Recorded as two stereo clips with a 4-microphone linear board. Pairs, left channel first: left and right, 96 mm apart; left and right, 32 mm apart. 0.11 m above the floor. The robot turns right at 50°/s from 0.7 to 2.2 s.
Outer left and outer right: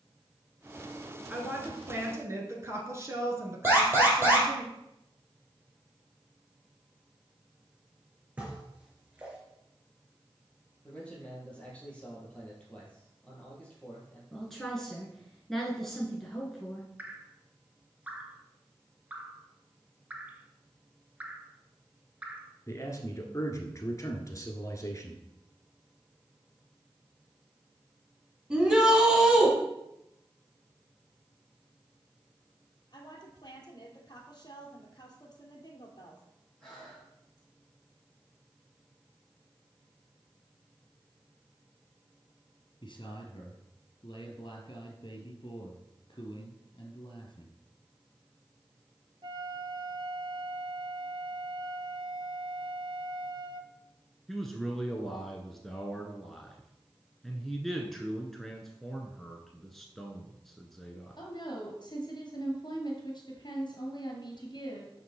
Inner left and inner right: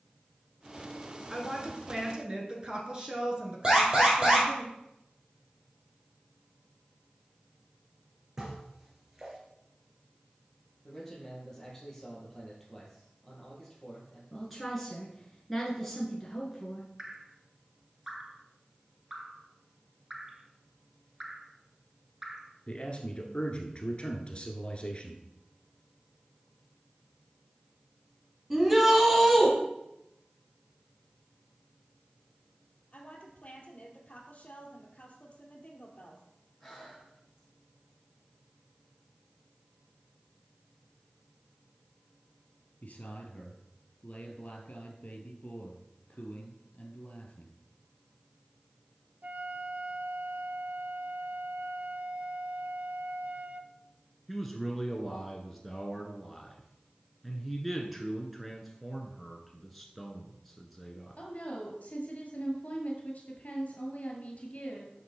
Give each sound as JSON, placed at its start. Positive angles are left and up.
{"t": 1.3, "sound": "a woman speaking", "azimuth_deg": -155, "distance_m": 1.8}
{"t": 3.6, "sound": "an alarm", "side_deg": -25, "distance_m": 3.5}
{"t": 8.4, "sound": "dishes clattering", "side_deg": -15, "distance_m": 4.5}
{"t": 10.8, "sound": "a man speaking", "side_deg": 15, "distance_m": 3.0}
{"t": 14.3, "sound": "a woman speaking", "side_deg": 5, "distance_m": 1.8}
{"t": 17.0, "sound": "dripping", "side_deg": -15, "distance_m": 1.1}
{"t": 22.7, "sound": "a man speaking", "side_deg": 35, "distance_m": 1.6}
{"t": 28.5, "sound": "a shout", "side_deg": -10, "distance_m": 3.5}
{"t": 32.9, "sound": "a woman speaking", "side_deg": 45, "distance_m": 2.5}
{"t": 36.6, "sound": "breathing", "side_deg": 5, "distance_m": 4.5}
{"t": 42.8, "sound": "a man speaking", "side_deg": 55, "distance_m": 2.0}
{"t": 49.2, "sound": "a flute", "side_deg": -60, "distance_m": 0.5}
{"t": 54.3, "sound": "a man speaking", "side_deg": 0, "distance_m": 1.1}
{"t": 61.2, "sound": "a woman speaking", "side_deg": 50, "distance_m": 1.8}